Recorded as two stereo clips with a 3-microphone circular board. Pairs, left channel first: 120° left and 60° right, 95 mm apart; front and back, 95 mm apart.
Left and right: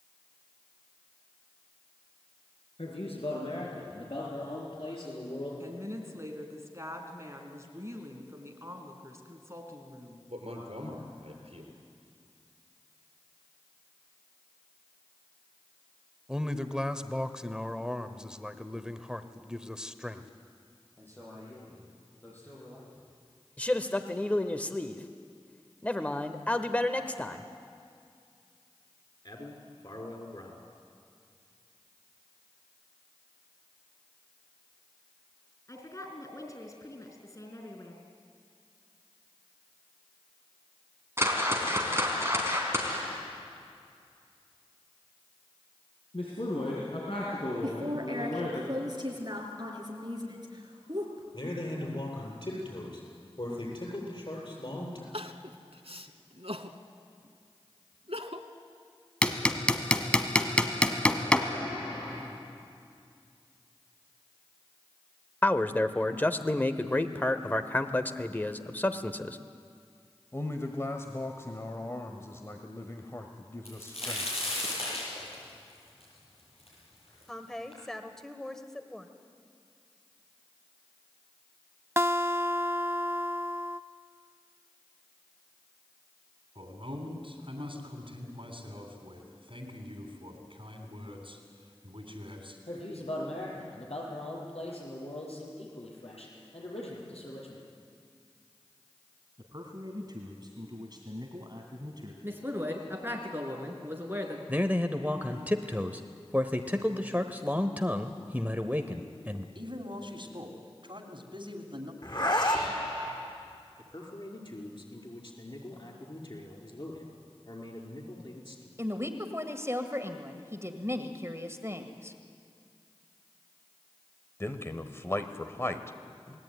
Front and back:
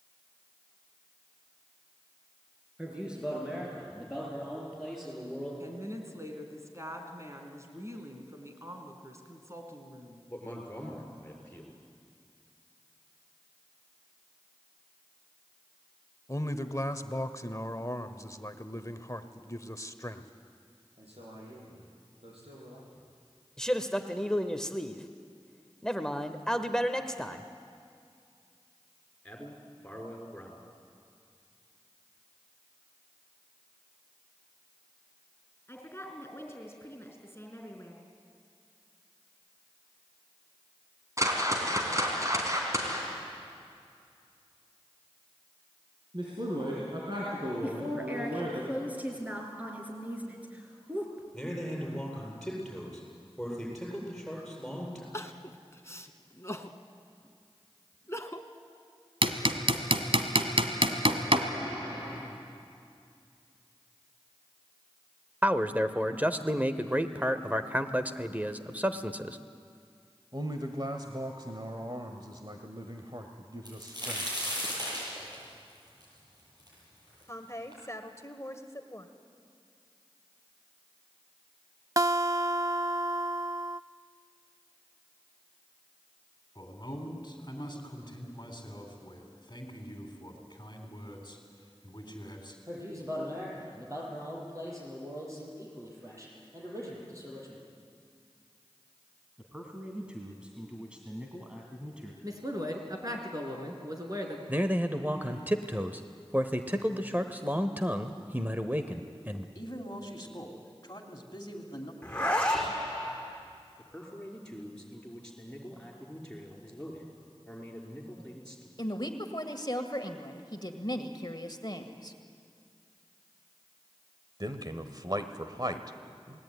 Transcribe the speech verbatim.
Her views about America and about her own place in the world. And minutes later, the stabbed man was reeling from the onlookers' consulting room. But Montgomery, I appealed. Only the glass box in our arms is like a living heart that gives us strength. And so I yielded, though still reluctant. You should have stuck the needle in your sleeve. Never mind, I'll do better next time. Abby Farwell Brown. I'd forgotten that winter is pretty much the same everywhere. Miss Woodward, a practical role. Before Eric had closed his mouth on his amazement, whoop! There they had to walk on tiptoes, or if they tickled the shark's long tongue. No. No. Powers, therefore, justly make a great part of our complex ideas of substances. Only the glass box in our arms is like a living heart that gives us strength. Pompey, saddle two horses at once. For a moment, I must content myself with thanking you for the kind words in which you have... Her views about America and about her own place in the world seem equally fresh and original to Sir Richard. The perforated tubes into which the nickel active material... Miss Woodward, a practical woman, was aware that... There they had to walk on tiptoes, for if they tickled the shark's long tongue, he might awaken, and... Even while she spoke, Trot was busy with the... The perforated tubes into which the nickel active material is loaded are made of nickel-plated steel. In the week before they sailed for England, he did many curious things. Then came a flight for height.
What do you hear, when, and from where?
2.8 s a man speaking: 100° left, 6.5 m; by 5.5 s 90° left, 9 m
5.6 s a woman speaking: 120° right, 3.5 m
10.3 s a man speaking: 75° right, 5.5 m
16.3 s a man speaking: 15° left, 1.2 m
21.0 s a man speaking: 165° right, 10 m
23.6 s a man speaking: 70° left, 1.1 m
29.2 s a man speaking: 75° left, 5 m
35.7 s a woman speaking: 65° left, 4.5 m
41.2 s a whoosh: 125° right, 3.5 m
46.1 s a man speaking: 145° left, 4.5 m
47.6 s a woman speaking: 105° right, 5 m
51.3 s a man speaking: 85° left, 9 m
55.1 s crying: 65° right, 1.3 m
59.2 s hammering: 160° right, 1.7 m
65.4 s a man speaking: 145° left, 0.9 m
70.3 s a man speaking: 170° left, 1.4 m
73.7 s a crack: 135° left, 9 m
77.3 s a woman speaking: 35° left, 1.6 m
82.0 s a guitar: 125° right, 0.5 m
86.5 s a man speaking: 55° right, 3 m
92.7 s a man speaking: 120° left, 8 m
99.4 s a man speaking: 100° right, 2.5 m
102.2 s a man speaking: 130° right, 4 m
104.5 s a man speaking: 120° right, 1.0 m
109.5 s a woman speaking: 45° right, 2.5 m
112.0 s a zipper: 80° left, 5 m
113.8 s a man speaking: 80° left, 5.5 m
118.8 s a woman speaking: 10° right, 1.9 m
124.4 s a man speaking: 170° left, 1.4 m